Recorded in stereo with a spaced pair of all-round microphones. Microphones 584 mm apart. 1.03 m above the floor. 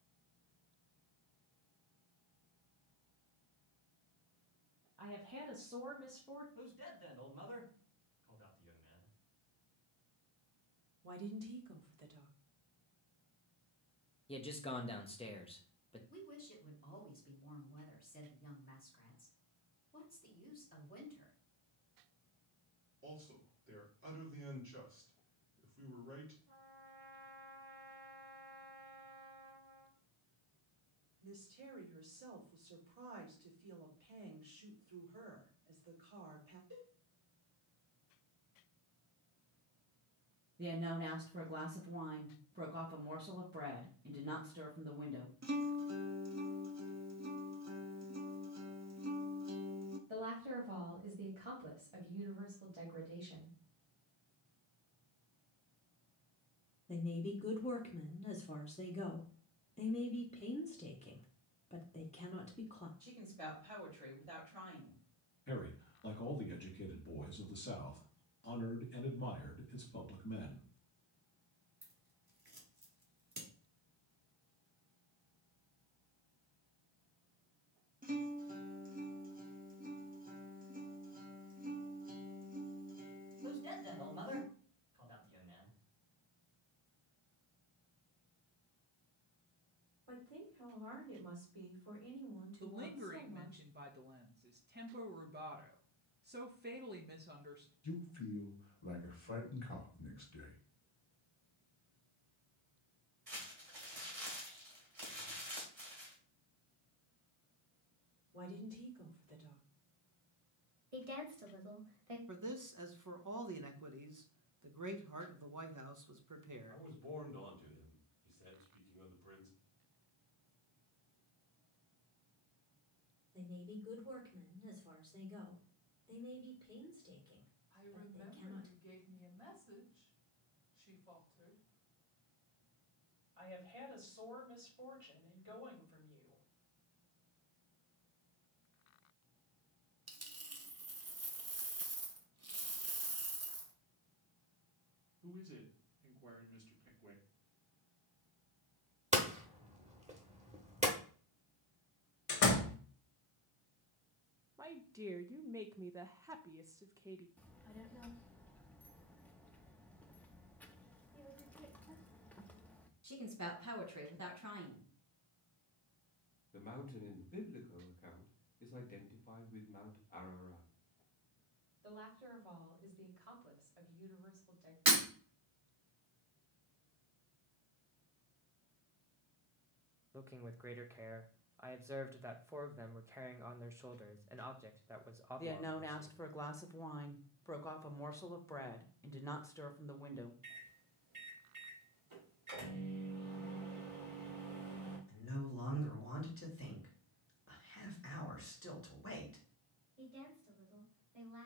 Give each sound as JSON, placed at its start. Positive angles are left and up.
{"t": 5.0, "sound": "a woman speaking", "side_deg": -45, "distance_m": 0.9}
{"t": 6.5, "sound": "a man speaking", "side_deg": -35, "distance_m": 2.0}
{"t": 11.0, "sound": "a woman speaking", "side_deg": -65, "distance_m": 1.1}
{"t": 14.3, "sound": "a man speaking", "side_deg": 10, "distance_m": 0.8}
{"t": 16.1, "sound": "a woman speaking", "side_deg": 15, "distance_m": 2.0}
{"t": 23.0, "sound": "a man speaking", "side_deg": -20, "distance_m": 2.0}
{"t": 26.5, "sound": "a trumpet", "side_deg": -75, "distance_m": 2.0}
{"t": 31.2, "sound": "a woman speaking", "side_deg": -70, "distance_m": 2.5}
{"t": 36.7, "sound": "a cowbell", "side_deg": -30, "distance_m": 2.0}
{"t": 40.6, "sound": "a woman speaking", "side_deg": -15, "distance_m": 1.2}
{"t": 45.4, "sound": "a guitar", "side_deg": -30, "distance_m": 0.5}
{"t": 50.1, "sound": "a woman speaking", "side_deg": -50, "distance_m": 1.5}
{"t": 56.9, "sound": "a woman speaking", "side_deg": 10, "distance_m": 0.7}
{"t": 63.0, "sound": "a woman speaking", "side_deg": -70, "distance_m": 3.0}
{"t": 65.5, "sound": "a man speaking", "side_deg": 20, "distance_m": 2.0}
{"t": 71.8, "sound": "scissors", "side_deg": -60, "distance_m": 1.7}
{"t": 78.0, "sound": "a guitar", "side_deg": -15, "distance_m": 1.0}
{"t": 83.4, "sound": "a man speaking", "side_deg": -65, "distance_m": 3.0}
{"t": 90.1, "sound": "a woman speaking", "side_deg": -65, "distance_m": 3.0}
{"t": 92.6, "sound": "a woman speaking", "side_deg": -20, "distance_m": 0.8}
{"t": 97.8, "sound": "a man speaking", "side_deg": 55, "distance_m": 1.6}
{"t": 103.3, "sound": "crumpling", "side_deg": -70, "distance_m": 1.8}
{"t": 108.3, "sound": "a woman speaking", "side_deg": -75, "distance_m": 2.5}
{"t": 110.9, "sound": "a woman speaking", "side_deg": -70, "distance_m": 1.3}
{"t": 112.3, "sound": "a man speaking", "side_deg": -35, "distance_m": 0.7}
{"t": 116.7, "sound": "a man speaking", "side_deg": -55, "distance_m": 2.5}
{"t": 123.3, "sound": "a woman speaking", "side_deg": -5, "distance_m": 2.5}
{"t": 127.7, "sound": "a woman speaking", "side_deg": -70, "distance_m": 3.5}
{"t": 133.4, "sound": "a woman speaking", "side_deg": -65, "distance_m": 3.0}
{"t": 140.1, "sound": "a dropped coin", "side_deg": -25, "distance_m": 0.6}
{"t": 145.2, "sound": "a man speaking", "side_deg": -70, "distance_m": 2.0}
{"t": 149.1, "sound": "hammering", "side_deg": -10, "distance_m": 0.9}
{"t": 152.3, "sound": "a door slam", "side_deg": 70, "distance_m": 0.8}
{"t": 154.6, "sound": "a woman speaking", "side_deg": -5, "distance_m": 0.5}
{"t": 157.4, "sound": "a child speaking", "side_deg": 5, "distance_m": 0.6}
{"t": 163.0, "sound": "a woman speaking", "side_deg": -30, "distance_m": 1.1}
{"t": 166.5, "sound": "a man speaking", "side_deg": 15, "distance_m": 1.4}
{"t": 171.8, "sound": "a woman speaking", "side_deg": -80, "distance_m": 2.0}
{"t": 174.9, "sound": "breaking glass", "side_deg": -65, "distance_m": 2.0}
{"t": 180.1, "sound": "a man speaking", "side_deg": -5, "distance_m": 0.6}
{"t": 185.4, "sound": "a woman speaking", "side_deg": 5, "distance_m": 0.7}
{"t": 190.4, "sound": "a microwave", "side_deg": -60, "distance_m": 1.9}
{"t": 195.1, "sound": "a man speaking", "side_deg": 20, "distance_m": 1.9}
{"t": 200.0, "sound": "a woman speaking", "side_deg": -75, "distance_m": 3.0}